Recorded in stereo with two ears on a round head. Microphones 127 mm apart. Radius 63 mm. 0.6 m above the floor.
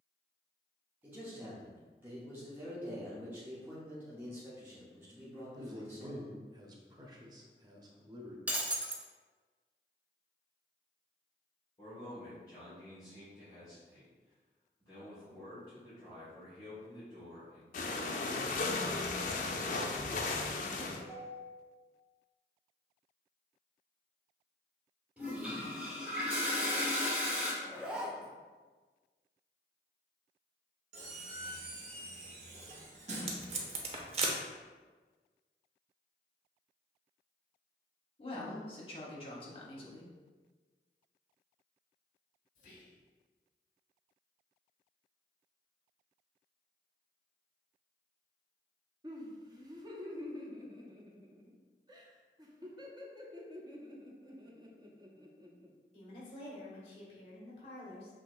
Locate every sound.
1.0 s a man speaking: 15° right (ahead or behind), 1.1 m
5.5 s a man speaking: 30° right (ahead or behind), 0.9 m
8.5 s breaking glass: 10° right (ahead or behind), 0.6 m
11.8 s a man speaking: 25° left (ahead or behind), 2 m
17.7 s breathing: 60° left (ahead or behind), 0.6 m
21.0 s a ringtone: 5° left (ahead or behind), 1.5 m
25.2 s a toilet flushing: 10° right (ahead or behind), 2 m
27.6 s a zipper: 5° right (ahead or behind), 0.8 m
30.9 s a squeak: 50° right (ahead or behind), 0.7 m
33.3 s tape being pulled: 45° right (ahead or behind), 0.8 m
38.2 s a woman speaking: 40° left (ahead or behind), 1.2 m
42.5 s whispering: 60° left (ahead or behind), 1.8 m
49.0 s laughter: 30° right (ahead or behind), 0.8 m
55.9 s a woman speaking: 45° left (ahead or behind), 1.9 m